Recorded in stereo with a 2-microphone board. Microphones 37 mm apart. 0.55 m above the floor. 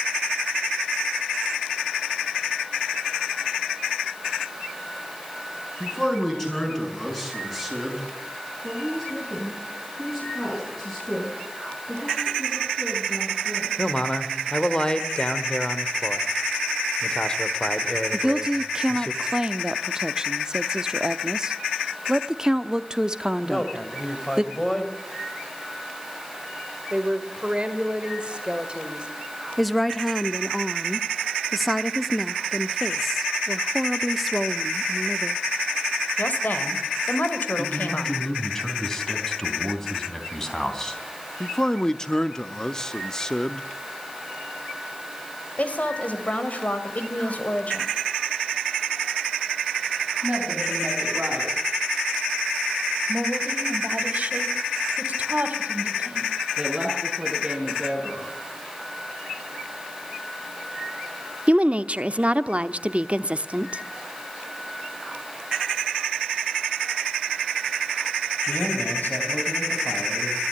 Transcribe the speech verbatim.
He finally turned to us and said, "When you take him, please try to stay. No, Mama. I will lie down here on the floor," Natasha replied irritably. "The guilty cannot should... claim that protection," said Sister Agnes. "Let the Count look to his conduct." "No, Captain," replied the... the boy. They were perambulating skeletons. His right hand and arm, the side of his neck and face, were horribly swollen and livid. Just then, the mother turtle came up. He turned his steps towards his nephew's house. He finally turned to us and said, "Basalt is a brownish rock of igneous origin." Nothing can make it right. Moldy and bad of shape, it's tortured in decay. They left before the game is over. Human nature is not obliged to be consistent. The young man sat looking at the fire with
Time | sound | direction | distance
5.8 | a man speaking | 15° left (ahead or behind) | 7.5 m
8.6 | a woman speaking | 10° left (ahead or behind) | 7 m
13.8 | a man speaking | 25° left (ahead or behind) | 1.7 m
18.1 | a woman speaking | 20° right (ahead or behind) | 0.6 m
23.4 | a man speaking | 10° left (ahead or behind) | 3 m
26.9 | a woman speaking | 30° right (ahead or behind) | 2 m
29.6 | a woman speaking | centre (ahead or behind) | 0.7 m
36.2 | a woman speaking | 60° left (ahead or behind) | 2.5 m
37.6 | a man speaking | 15° left (ahead or behind) | 3.5 m
41.4 | a man speaking | 20° left (ahead or behind) | 0.6 m
45.6 | a woman speaking | 45° left (ahead or behind) | 2.5 m
50.2 | a woman speaking | 35° right (ahead or behind) | 5 m
53.1 | a woman speaking | 45° right (ahead or behind) | 3 m
56.6 | a woman speaking | 15° right (ahead or behind) | 6.5 m
61.5 | a woman speaking | 40° right (ahead or behind) | 0.8 m
68.5 | a man speaking | 55° left (ahead or behind) | 4.5 m